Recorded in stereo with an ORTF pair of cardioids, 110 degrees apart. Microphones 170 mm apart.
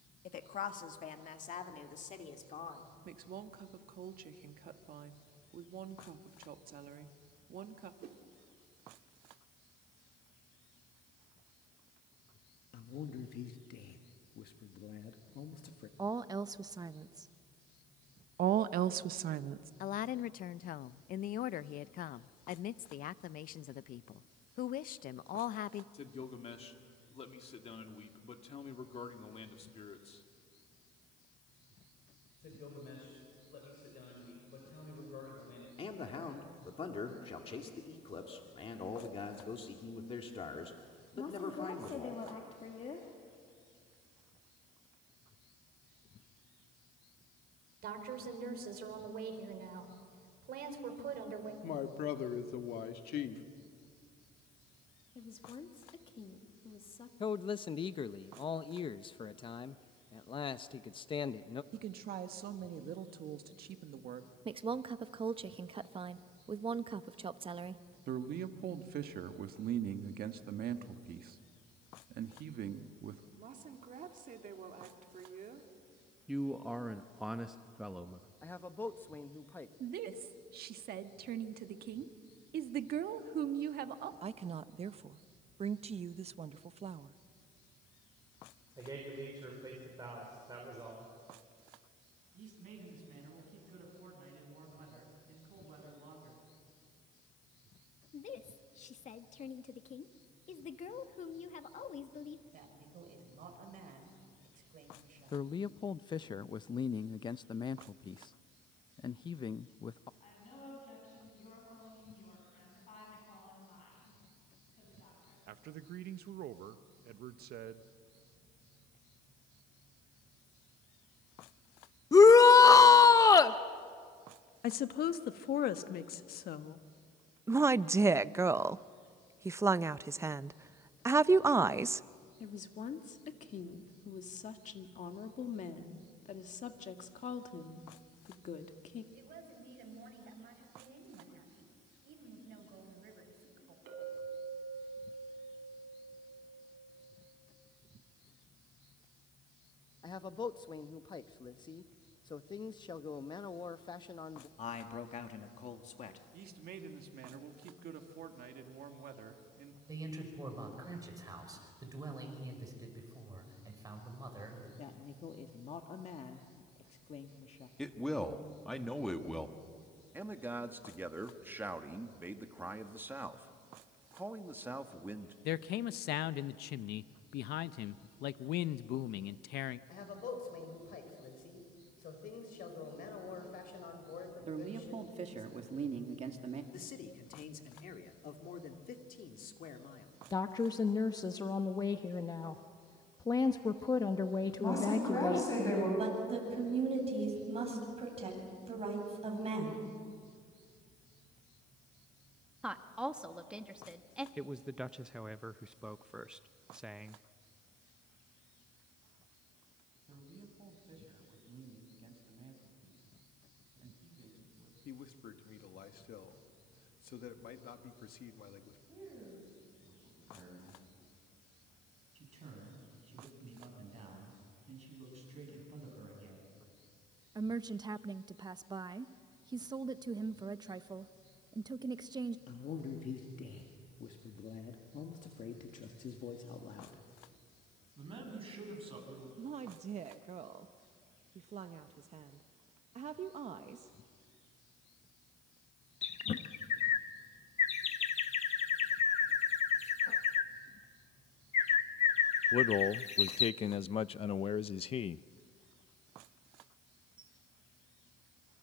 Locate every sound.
0.2 s a woman speaking: 55° left, 1.7 m; by 2.9 s 40° left, 3 m
3.0 s a woman speaking: 60° right, 1.8 m
8.0 s a whoosh: 65° right, 2.0 m
12.7 s a man speaking: 65° left, 1.6 m
16.0 s a woman speaking: 25° right, 0.9 m
18.4 s a woman speaking: 60° right, 0.9 m
19.8 s a woman speaking: 55° left, 0.6 m
25.9 s a man speaking: 35° left, 2.5 m
32.4 s a man speaking: 55° left, 5.5 m
35.8 s a man speaking: 35° left, 2 m
41.2 s a woman speaking: 40° left, 2.5 m
47.8 s a woman speaking: 65° right, 4.5 m
51.6 s a woman speaking: 65° left, 1.9 m
55.1 s a woman speaking: 30° left, 2 m
57.2 s a man speaking: 30° left, 0.7 m
61.7 s a woman speaking: 70° right, 1.7 m
64.5 s a woman speaking: 35° right, 1.0 m
68.1 s a man speaking: 65° right, 1.5 m
73.4 s a woman speaking: 50° right, 2.5 m
76.3 s a man speaking: 5° right, 0.9 m
78.4 s a man speaking: 10° left, 1.2 m
79.8 s a woman speaking: 65° right, 1.5 m
84.2 s a woman speaking: 40° right, 0.8 m
88.8 s a man speaking: 25° right, 4.5 m
92.3 s a man speaking: 50° right, 7 m
98.1 s a woman speaking: 45° left, 1.6 m
102.5 s a woman speaking: 55° right, 5.5 m
105.3 s a man speaking: 25° left, 0.5 m
110.2 s a woman speaking: 45° left, 10 m
115.5 s a man speaking: 70° right, 0.8 m
122.1 s a shout: 20° left, 0.7 m
124.6 s a woman speaking: 65° left, 1.3 m
127.5 s a woman speaking: 15° right, 0.5 m
132.4 s a woman speaking: 45° left, 2.0 m
139.1 s a woman speaking: 65° right, 6 m
143.9 s a clink: 65° right, 6 m
150.0 s a man speaking: 25° left, 1.0 m
154.6 s a man speaking: 45° left, 2 m
156.3 s a man speaking: 65° right, 2.5 m
159.9 s a man speaking: 20° right, 5.5 m
164.8 s a woman speaking: 40° left, 1.5 m
167.8 s a man speaking: 5° left, 1.7 m
170.1 s a man speaking: 10° right, 1.7 m
175.4 s a man speaking: 70° left, 0.7 m
179.9 s a man speaking: 55° left, 5 m
184.5 s a man speaking: 40° right, 2.5 m
186.7 s a man speaking: 55° left, 2.5 m
190.3 s a woman speaking: 20° left, 1.0 m
194.6 s a woman speaking: 20° left, 7.5 m
196.0 s a woman speaking: 35° right, 8 m
202.6 s a woman speaking: 5° right, 1.6 m
204.4 s a man speaking: 5° right, 0.6 m
210.1 s a man speaking: 35° right, 6 m
214.8 s a man speaking: 65° left, 1.9 m
218.9 s a man speaking: 15° right, 7.5 m
222.2 s a man speaking: 40° right, 8.5 m
227.3 s a woman speaking: 25° right, 0.8 m
232.5 s a man speaking: 50° left, 2 m
238.0 s a man speaking: 35° right, 7.5 m
239.4 s a woman speaking: 45° right, 0.8 m
246.0 s a bird: 40° left, 1.1 m
252.5 s a man speaking: 35° left, 0.5 m
257.2 s a squeak: 30° right, 4 m